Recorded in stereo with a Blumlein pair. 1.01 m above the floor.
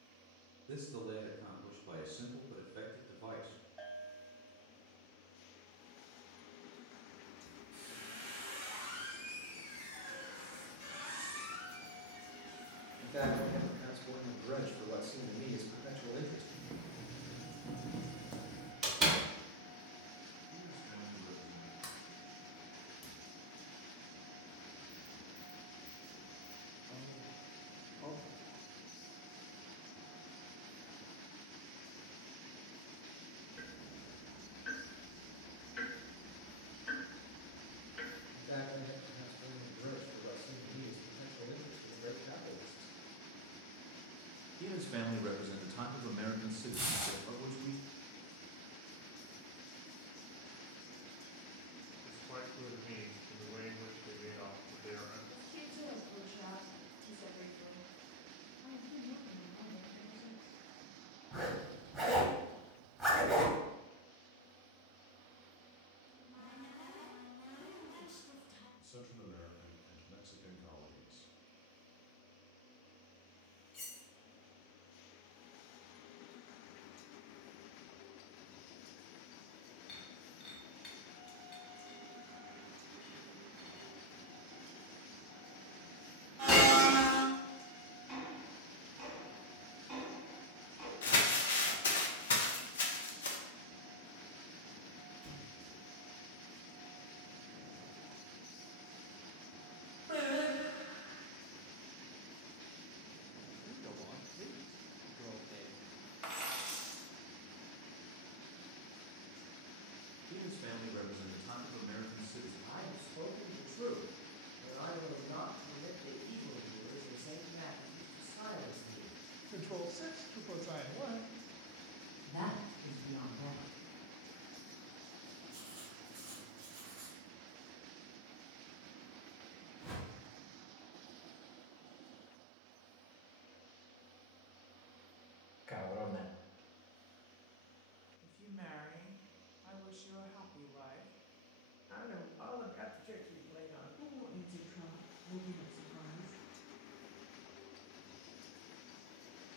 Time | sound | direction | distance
0.7 | a man speaking | 55° right | 0.7 m
3.8 | a bell | straight ahead | 0.6 m
7.5 | a squeak | 65° left | 1.4 m
13.0 | a man speaking | 25° right | 0.9 m
16.5 | boiling | 10° right | 0.7 m
18.8 | a door slam | 20° right | 1.0 m
20.5 | a man speaking | 15° right | 1.5 m
21.8 | a sliding door | 25° left | 1.1 m
26.9 | a man speaking | 15° left | 0.8 m
33.6 | ticking | 15° left | 0.6 m
38.4 | a man speaking | 60° left | 0.8 m
44.6 | a man speaking | 35° right | 0.7 m
46.7 | tearing paper | 10° right | 1.4 m
52.0 | a man speaking | 10° left | 0.6 m
55.3 | a woman speaking | 70° left | 1.0 m
58.6 | a woman speaking | 45° left | 0.7 m
61.3 | a zipper | 15° right | 1.4 m
66.0 | a cupboard door | 25° left | 0.9 m
68.8 | a man speaking | 35° left | 1.1 m
73.7 | cutlery clinking | 30° left | 1.0 m
79.9 | breaking glass | 15° left | 1.2 m
86.4 | a blender | 40° right | 0.8 m
88.1 | ticking | 15° right | 1.5 m
91.0 | crumpling | 65° left | 0.6 m
95.2 | an explosion | 25° right | 1.1 m
100.1 | singing | 40° right | 1.0 m
103.7 | a man speaking | straight ahead | 0.5 m
106.2 | a dropped coin | 30° right | 1.1 m
110.3 | a man speaking | 55° right | 0.8 m
112.6 | a man speaking | 70° right | 1.0 m
119.5 | a woman speaking | 25° right | 0.6 m
122.2 | a woman speaking | 65° left | 1.5 m
125.5 | writing | 50° right | 0.8 m
129.8 | a whoosh | 15° right | 0.9 m
135.7 | a man speaking | 25° left | 1.0 m
138.2 | a woman speaking | 5° right | 0.7 m
141.9 | a man speaking | 20° left | 1.0 m
144.0 | a woman speaking | 25° left | 0.8 m